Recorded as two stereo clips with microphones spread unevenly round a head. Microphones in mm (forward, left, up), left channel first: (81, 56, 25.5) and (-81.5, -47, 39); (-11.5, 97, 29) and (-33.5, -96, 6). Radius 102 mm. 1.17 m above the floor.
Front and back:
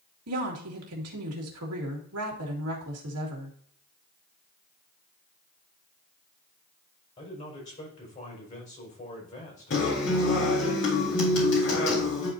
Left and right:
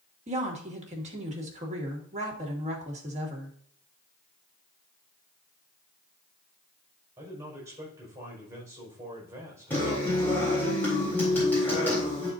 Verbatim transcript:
Beyond, he had continued his career, rapid and reckless as ever. I did not expect to find events so far advanced.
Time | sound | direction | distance
0.3 | a woman speaking | 155° right | 2.5 m
7.2 | a man speaking | 20° right | 4.5 m
9.7 | a guitar | straight ahead | 3.5 m